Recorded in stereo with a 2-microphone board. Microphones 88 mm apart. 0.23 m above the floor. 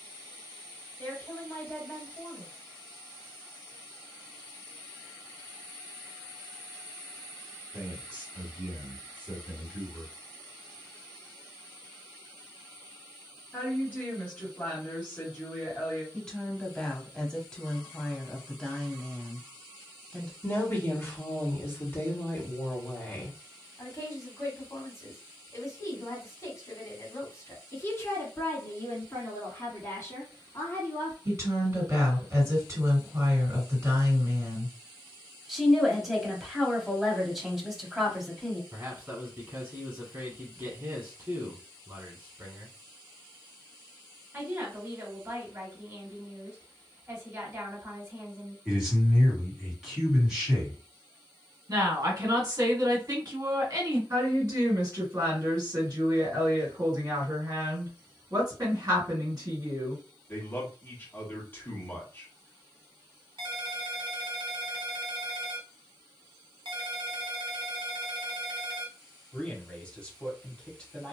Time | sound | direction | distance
1.0 | a woman speaking | 20° left (ahead or behind) | 1.5 m
7.7 | a man speaking | 20° right (ahead or behind) | 1.8 m
13.5 | a woman speaking | 20° left (ahead or behind) | 1.7 m
16.1 | a woman speaking | 10° left (ahead or behind) | 1.0 m
20.4 | a woman speaking | 25° left (ahead or behind) | 1.9 m
23.8 | a woman speaking | 40° left (ahead or behind) | 1.8 m
27.7 | a woman speaking | 30° left (ahead or behind) | 2 m
31.2 | a woman speaking | 35° right (ahead or behind) | 2.5 m
35.5 | a woman speaking | 5° right (ahead or behind) | 1.0 m
38.7 | a man speaking | 30° right (ahead or behind) | 1.2 m
44.3 | a woman speaking | 30° right (ahead or behind) | 1.4 m
48.6 | a man speaking | 10° right (ahead or behind) | 1.9 m
51.7 | a woman speaking | 50° right (ahead or behind) | 1.6 m
54.1 | a woman speaking | 40° right (ahead or behind) | 2 m
60.3 | a man speaking | 25° left (ahead or behind) | 1.6 m
63.4 | a ringtone | 65° right (ahead or behind) | 0.8 m
69.3 | a man speaking | 10° left (ahead or behind) | 1.3 m